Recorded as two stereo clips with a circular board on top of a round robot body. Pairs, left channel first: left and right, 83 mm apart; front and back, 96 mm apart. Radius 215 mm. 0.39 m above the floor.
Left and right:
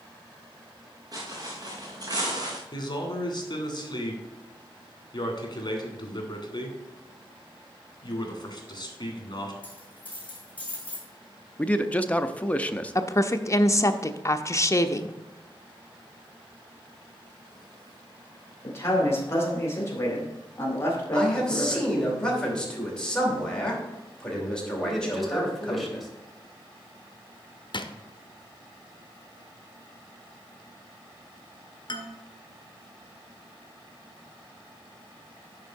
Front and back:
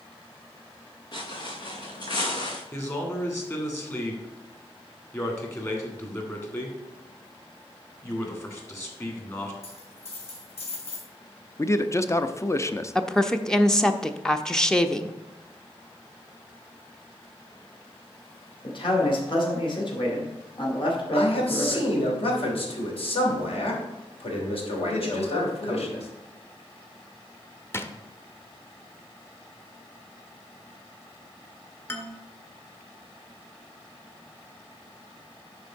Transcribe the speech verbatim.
His Honor is still asleep, you articulated deliberately. You were the first to speak, not... We did it just out of foolishness. A perfect antiseptic after shaving. The tavern is pleasantly situated. On the left bank. I have seen a reference to it somewhere, put in Mister White. Just out of foolishness.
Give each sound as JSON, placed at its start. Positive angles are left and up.
{"t": 1.1, "sound": "footsteps", "azimuth_deg": -45, "distance_m": 3.0}
{"t": 2.7, "sound": "a man speaking", "azimuth_deg": 60, "distance_m": 2.5}
{"t": 9.6, "sound": "a dropped coin", "azimuth_deg": 15, "distance_m": 3.5}
{"t": 11.6, "sound": "a man speaking", "azimuth_deg": 30, "distance_m": 0.8}
{"t": 12.9, "sound": "a woman speaking", "azimuth_deg": 80, "distance_m": 0.8}
{"t": 18.6, "sound": "a man speaking", "azimuth_deg": 30, "distance_m": 2.5}
{"t": 21.1, "sound": "a man speaking", "azimuth_deg": 10, "distance_m": 3.0}
{"t": 24.8, "sound": "a man speaking", "azimuth_deg": 0, "distance_m": 2.5}
{"t": 27.7, "sound": "a drawer", "azimuth_deg": 65, "distance_m": 0.9}
{"t": 31.9, "sound": "a man speaking", "azimuth_deg": 60, "distance_m": 3.0}